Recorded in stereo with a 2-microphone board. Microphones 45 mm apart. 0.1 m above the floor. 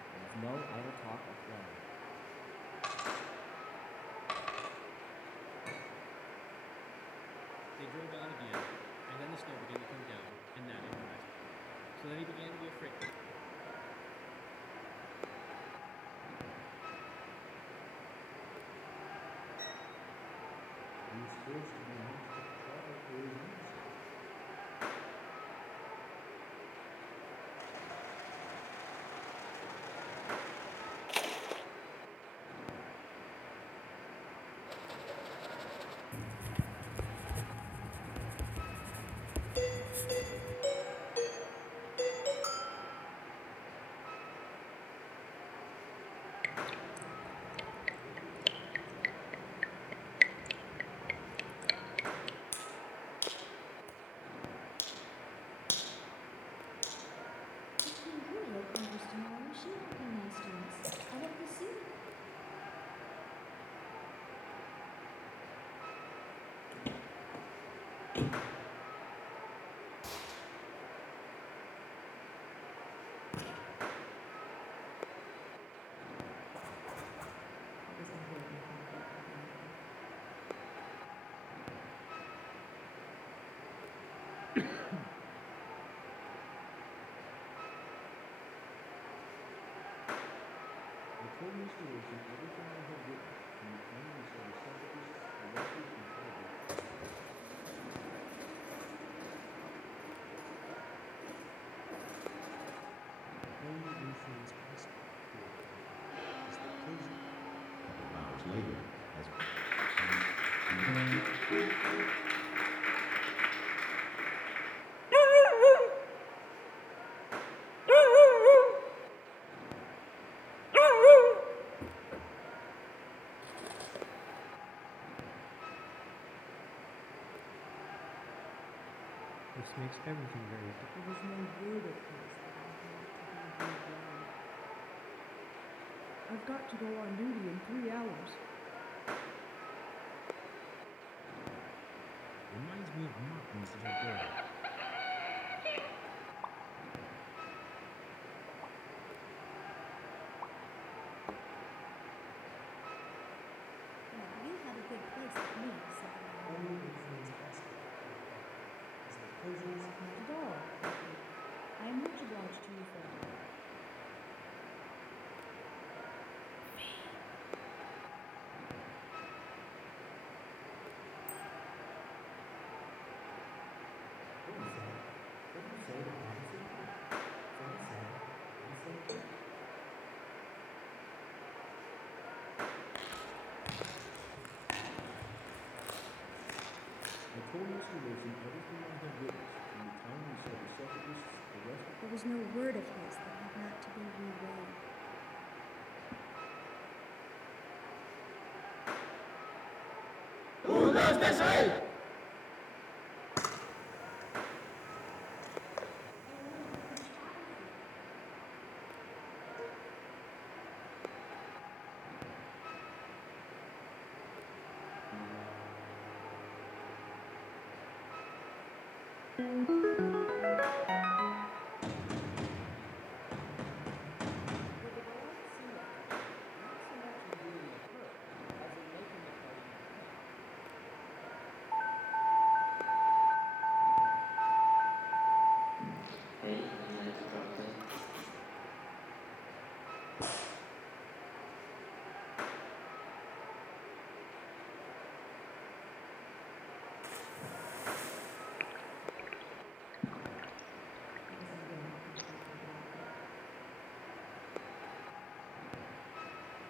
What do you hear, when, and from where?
0.1 s a man speaking: 40° left (ahead or behind), 2.5 m
2.8 s a dropped coin: 20° left (ahead or behind), 6.5 m
5.7 s a clink: 5° left (ahead or behind), 5 m
7.8 s a man speaking: 10° left (ahead or behind), 2.0 m
13.0 s a clink: 20° left (ahead or behind), 0.9 m
19.6 s a violin: 70° right (ahead or behind), 1.7 m
21.1 s a man speaking: 55° left (ahead or behind), 4 m
27.6 s a rattle: 85° left, 7 m
31.1 s a splash: 5° right (ahead or behind), 1.2 m
34.7 s a rattle: centre (ahead or behind), 3.5 m
36.1 s writing: 45° right (ahead or behind), 0.5 m
39.5 s a doorbell: 55° left (ahead or behind), 5 m
42.4 s a bell: 65° right (ahead or behind), 2 m
46.4 s dripping: 20° left (ahead or behind), 0.6 m
52.5 s a finger snap: 55° left (ahead or behind), 3 m
57.9 s a woman speaking: 20° left (ahead or behind), 4 m
60.8 s a splash: 55° right (ahead or behind), 3 m
66.7 s a door slam: 50° left (ahead or behind), 1.7 m
70.0 s a gunshot: centre (ahead or behind), 4.5 m
73.3 s writing: 75° left (ahead or behind), 4 m
76.5 s a zipper: 5° right (ahead or behind), 5.5 m
77.9 s a woman speaking: 30° left (ahead or behind), 4 m
84.5 s a cough: 35° right (ahead or behind), 1.8 m
91.2 s a man speaking: 10° right (ahead or behind), 3 m
96.6 s keys jangling: 30° right (ahead or behind), 4 m
103.4 s a man speaking: 5° right (ahead or behind), 2 m
106.1 s a violin: 20° right (ahead or behind), 5 m
107.8 s a man speaking: 5° left (ahead or behind), 5 m
109.4 s a clap: 25° left (ahead or behind), 1.4 m
115.1 s a dog barking: 50° left (ahead or behind), 1.0 m
121.8 s knocking: 40° left (ahead or behind), 1.3 m
123.4 s cutlery clinking: 40° right (ahead or behind), 2.5 m
129.6 s a man speaking: 35° right (ahead or behind), 1.2 m
130.9 s a woman speaking: 50° left (ahead or behind), 2 m
136.3 s a woman speaking: 35° right (ahead or behind), 1.5 m
142.5 s a man speaking: centre (ahead or behind), 1.2 m
143.8 s a scream: 40° left (ahead or behind), 1.4 m
146.4 s a pop: 15° left (ahead or behind), 1.0 m
151.3 s a thud: 25° right (ahead or behind), 0.9 m
154.1 s a woman speaking: 55° left (ahead or behind), 2.5 m
156.2 s a man speaking: 75° left (ahead or behind), 6 m
160.0 s a woman speaking: 55° left (ahead or behind), 3 m
166.6 s whispering: 35° left (ahead or behind), 3 m
171.3 s a bicycle bell: 70° right (ahead or behind), 4.5 m
174.5 s a man speaking: 40° right (ahead or behind), 6 m
179.1 s a cowbell: 50° right (ahead or behind), 0.9 m
182.9 s crumpling: 60° left (ahead or behind), 6 m
187.3 s a man speaking: 50° left (ahead or behind), 3.5 m
192.0 s a woman speaking: centre (ahead or behind), 1.4 m
196.1 s a whoosh: 40° right (ahead or behind), 2.5 m
200.6 s a shout: 5° left (ahead or behind), 1.1 m
203.4 s a camera shutter: 75° left (ahead or behind), 2 m
206.2 s a woman speaking: 10° right (ahead or behind), 9.5 m
209.6 s a cowbell: 75° left (ahead or behind), 4.5 m
215.1 s a guitar: 20° left (ahead or behind), 9.5 m
219.4 s a ringtone: 30° right (ahead or behind), 0.6 m
221.8 s a gunshot: 20° right (ahead or behind), 6 m
224.8 s a man speaking: 55° left (ahead or behind), 3.5 m
231.7 s an alarm: 30° left (ahead or behind), 2.5 m
235.8 s singing: 80° left, 10 m
237.8 s tape being pulled: 30° right (ahead or behind), 5.5 m
240.2 s a crack: 60° left (ahead or behind), 4 m
247.0 s a splash: 80° right, 3.5 m
248.6 s a gasp: 40° left (ahead or behind), 1.1 m
251.3 s a woman speaking: 10° left (ahead or behind), 4 m